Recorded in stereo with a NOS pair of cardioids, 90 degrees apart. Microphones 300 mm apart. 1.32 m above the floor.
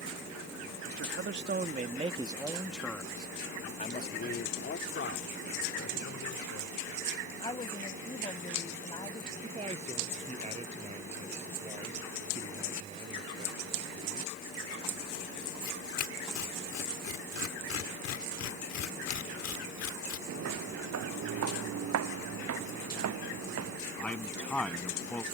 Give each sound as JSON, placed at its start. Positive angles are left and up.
{"t": 0.9, "sound": "a man speaking", "azimuth_deg": -45}
{"t": 7.4, "sound": "a woman speaking", "azimuth_deg": 15}
{"t": 9.4, "sound": "a man speaking", "azimuth_deg": -20}
{"t": 15.6, "sound": "tearing paper", "azimuth_deg": 60}
{"t": 20.3, "sound": "footsteps", "azimuth_deg": -60}
{"t": 24.0, "sound": "a man speaking", "azimuth_deg": 5}